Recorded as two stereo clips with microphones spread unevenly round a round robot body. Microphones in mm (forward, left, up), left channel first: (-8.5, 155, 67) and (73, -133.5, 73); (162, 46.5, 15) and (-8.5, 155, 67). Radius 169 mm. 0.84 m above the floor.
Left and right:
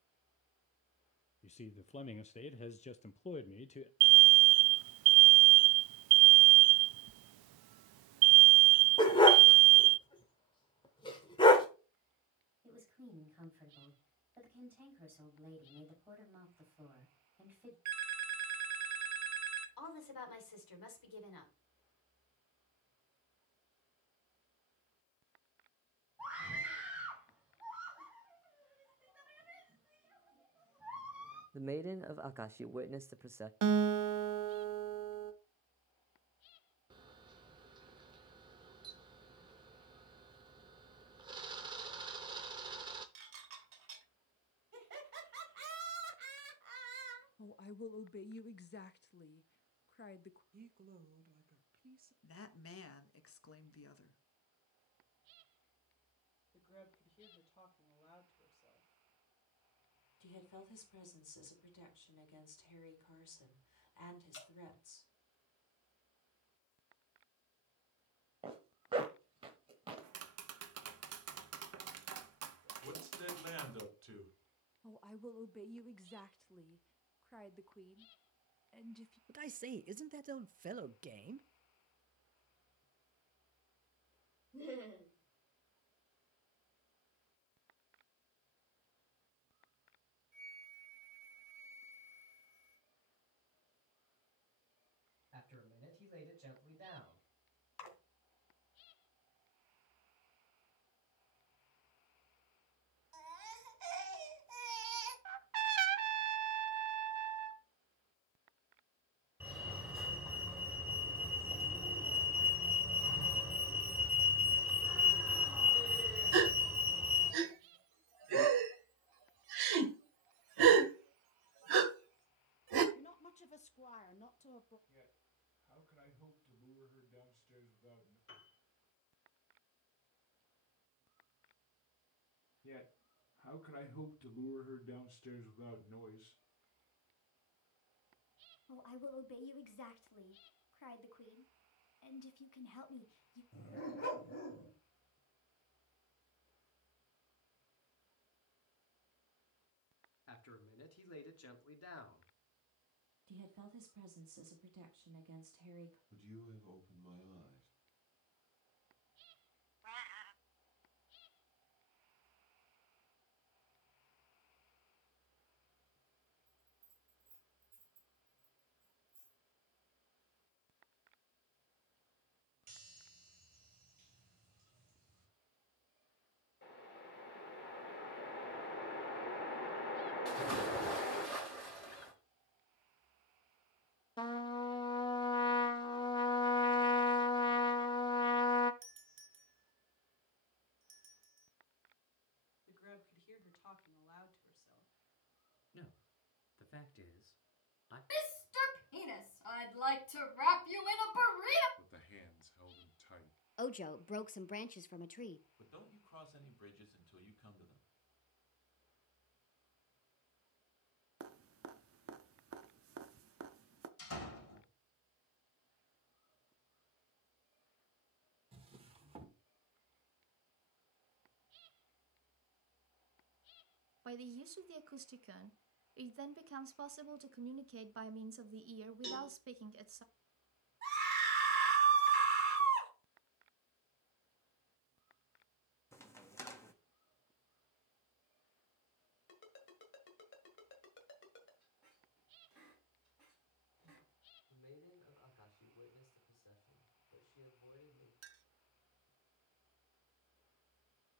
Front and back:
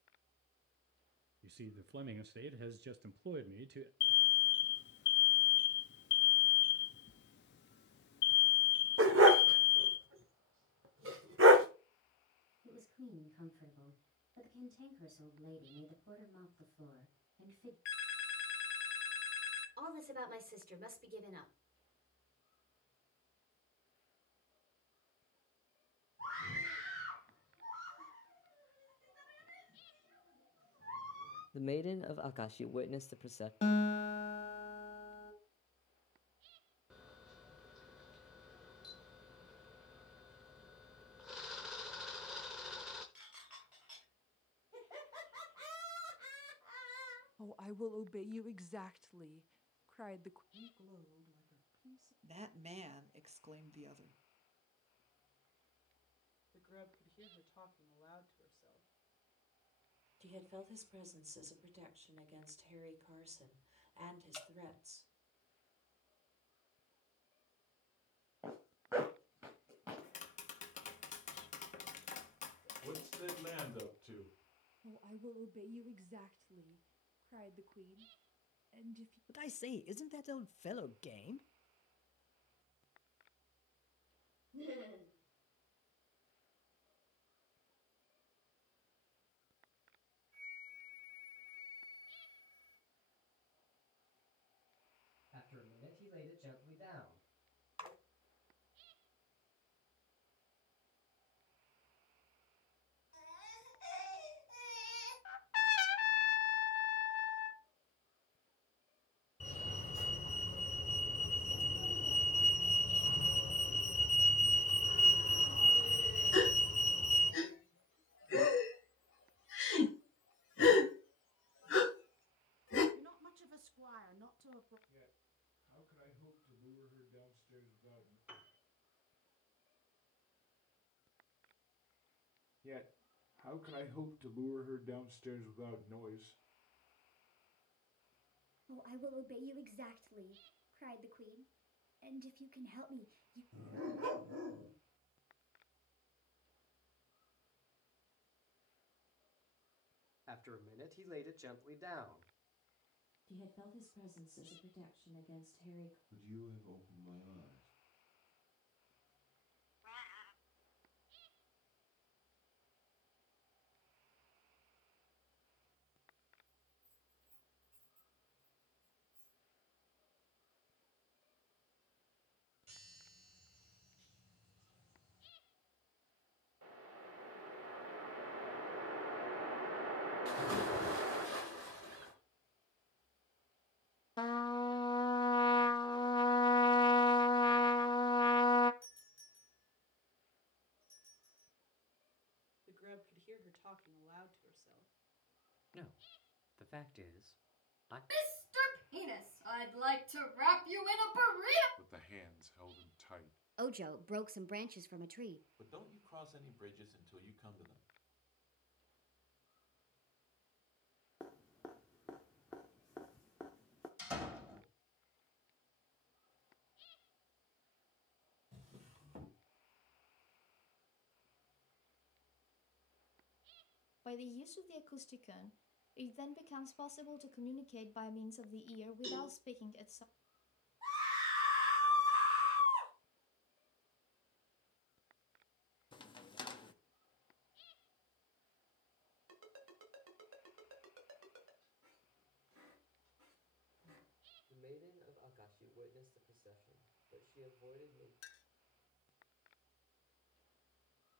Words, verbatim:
You see, the Fleming estate has just employed me to... It was clean and comfortable, but the cantankerous old lady made the porter mop the floor and fit... All this about my sister must be given up. The maiden of Akashi witnessed the procession. Oh, I will obey you exactly, cried the queen. He glowed like a piece of... That man, exclaimed the other. The grub could hear her talking aloud to herself. She had felt his presence as a protection against Harry Carson and his threats. What's that land up to? Oh, I will obey you exactly, cried the queen. And if you... But I say, isn't that old fellow game? After a minute, he laid it gently down. Not much of a squire, not to a... Yeah. How can I hope to lure her downstairs without... Yet, how can I hope to lure her downstairs without noise? Oh, I will obey you exactly, cried the queen. And if you can help me, you... After a minute, he laid it gently down. He had felt his presence as a protection against Harry. Would you have opened my eyes? Could hear her talking aloud to herself. No, the fact is, I... Mister Penis, I'd like to wrap you in a burrito! With the hands held him tight. Ojo broke some branches from a tree. But don't you cross any bridges until you come to them. By the use of the acousticon, it then becomes possible to communicate by means of the ear without speaking itself. The maiden of Akashi witnessed the procession, but she avoided making...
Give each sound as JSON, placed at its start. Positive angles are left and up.
{"t": 1.4, "sound": "a man speaking", "azimuth_deg": 155, "distance_m": 0.5}
{"t": 4.0, "sound": "an alarm", "azimuth_deg": -70, "distance_m": 0.5}
{"t": 9.0, "sound": "a dog barking", "azimuth_deg": 180, "distance_m": 1.0}
{"t": 12.6, "sound": "a woman speaking", "azimuth_deg": -160, "distance_m": 6.0}
{"t": 17.9, "sound": "a phone ringing", "azimuth_deg": -40, "distance_m": 1.5}
{"t": 19.8, "sound": "a woman speaking", "azimuth_deg": 100, "distance_m": 3.0}
{"t": 26.2, "sound": "a scream", "azimuth_deg": -160, "distance_m": 6.0}
{"t": 31.5, "sound": "a man speaking", "azimuth_deg": 10, "distance_m": 0.6}
{"t": 33.6, "sound": "a guitar", "azimuth_deg": -90, "distance_m": 1.2}
{"t": 36.9, "sound": "a camera shutter", "azimuth_deg": -145, "distance_m": 0.5}
{"t": 43.1, "sound": "dishes clattering", "azimuth_deg": -125, "distance_m": 3.0}
{"t": 44.7, "sound": "laughter", "azimuth_deg": -130, "distance_m": 4.5}
{"t": 47.4, "sound": "a woman speaking", "azimuth_deg": 55, "distance_m": 0.8}
{"t": 50.5, "sound": "a woman speaking", "azimuth_deg": -130, "distance_m": 1.3}
{"t": 52.2, "sound": "a woman speaking", "azimuth_deg": 85, "distance_m": 1.3}
{"t": 56.5, "sound": "a woman speaking", "azimuth_deg": 35, "distance_m": 3.0}
{"t": 60.2, "sound": "a woman speaking", "azimuth_deg": 85, "distance_m": 3.5}
{"t": 64.3, "sound": "dripping", "azimuth_deg": 55, "distance_m": 3.0}
{"t": 68.4, "sound": "a zipper", "azimuth_deg": -145, "distance_m": 0.8}
{"t": 69.9, "sound": "tapping", "azimuth_deg": -55, "distance_m": 1.3}
{"t": 72.8, "sound": "a man speaking", "azimuth_deg": -125, "distance_m": 3.5}
{"t": 74.8, "sound": "a woman speaking", "azimuth_deg": -170, "distance_m": 0.9}
{"t": 79.3, "sound": "a man speaking", "azimuth_deg": -15, "distance_m": 0.6}
{"t": 84.5, "sound": "laughter", "azimuth_deg": -155, "distance_m": 4.5}
{"t": 90.3, "sound": "a flute", "azimuth_deg": -145, "distance_m": 6.0}
{"t": 95.3, "sound": "a man speaking", "azimuth_deg": -140, "distance_m": 6.0}
{"t": 97.8, "sound": "a splash", "azimuth_deg": 85, "distance_m": 2.5}
{"t": 103.1, "sound": "a baby crying", "azimuth_deg": -100, "distance_m": 1.9}
{"t": 105.2, "sound": "a trumpet", "azimuth_deg": -50, "distance_m": 1.1}
{"t": 109.4, "sound": "a fire alarm", "azimuth_deg": 15, "distance_m": 4.0}
{"t": 116.3, "sound": "a gasp", "azimuth_deg": -85, "distance_m": 1.6}
{"t": 123.0, "sound": "a woman speaking", "azimuth_deg": 165, "distance_m": 1.2}
{"t": 124.9, "sound": "a man speaking", "azimuth_deg": -165, "distance_m": 5.0}
{"t": 128.3, "sound": "a piano", "azimuth_deg": 60, "distance_m": 3.5}
{"t": 132.6, "sound": "a man speaking", "azimuth_deg": 65, "distance_m": 2.0}
{"t": 138.7, "sound": "a woman speaking", "azimuth_deg": 100, "distance_m": 1.9}
{"t": 143.5, "sound": "a dog barking", "azimuth_deg": 165, "distance_m": 3.0}
{"t": 150.3, "sound": "a man speaking", "azimuth_deg": 70, "distance_m": 2.0}
{"t": 153.3, "sound": "a woman speaking", "azimuth_deg": -110, "distance_m": 1.4}
{"t": 156.1, "sound": "a man speaking", "azimuth_deg": -145, "distance_m": 5.0}
{"t": 159.8, "sound": "a cat meowing", "azimuth_deg": -70, "distance_m": 0.6}
{"t": 166.5, "sound": "a bell", "azimuth_deg": -150, "distance_m": 4.0}
{"t": 172.7, "sound": "a chime", "azimuth_deg": -140, "distance_m": 5.0}
{"t": 176.6, "sound": "a whoosh", "azimuth_deg": 165, "distance_m": 2.5}
{"t": 180.2, "sound": "a splash", "azimuth_deg": -165, "distance_m": 6.5}
{"t": 184.2, "sound": "a trumpet", "azimuth_deg": 30, "distance_m": 1.0}
{"t": 188.8, "sound": "a doorbell", "azimuth_deg": -125, "distance_m": 3.0}
{"t": 192.7, "sound": "a woman speaking", "azimuth_deg": 90, "distance_m": 2.5}
{"t": 195.7, "sound": "a man speaking", "azimuth_deg": 60, "distance_m": 1.7}
{"t": 198.1, "sound": "a shout", "azimuth_deg": 125, "distance_m": 2.5}
{"t": 201.8, "sound": "a man speaking", "azimuth_deg": 55, "distance_m": 1.8}
{"t": 203.6, "sound": "a woman speaking", "azimuth_deg": 130, "distance_m": 0.6}
{"t": 205.6, "sound": "a man speaking", "azimuth_deg": 70, "distance_m": 3.0}
{"t": 211.2, "sound": "dripping", "azimuth_deg": -125, "distance_m": 0.6}
{"t": 214.0, "sound": "a door slam", "azimuth_deg": 65, "distance_m": 4.0}
{"t": 218.5, "sound": "a drawer", "azimuth_deg": -145, "distance_m": 0.9}
{"t": 224.1, "sound": "a woman speaking", "azimuth_deg": -50, "distance_m": 1.1}
{"t": 229.0, "sound": "a cowbell", "azimuth_deg": -165, "distance_m": 4.5}
{"t": 230.8, "sound": "a scream", "azimuth_deg": -135, "distance_m": 3.5}
{"t": 235.9, "sound": "a crack", "azimuth_deg": 25, "distance_m": 1.5}
{"t": 239.3, "sound": "a ringtone", "azimuth_deg": 160, "distance_m": 1.5}
{"t": 241.6, "sound": "a squeak", "azimuth_deg": -165, "distance_m": 6.5}
{"t": 244.5, "sound": "a man speaking", "azimuth_deg": 95, "distance_m": 3.5}
{"t": 248.2, "sound": "a clink", "azimuth_deg": -30, "distance_m": 1.0}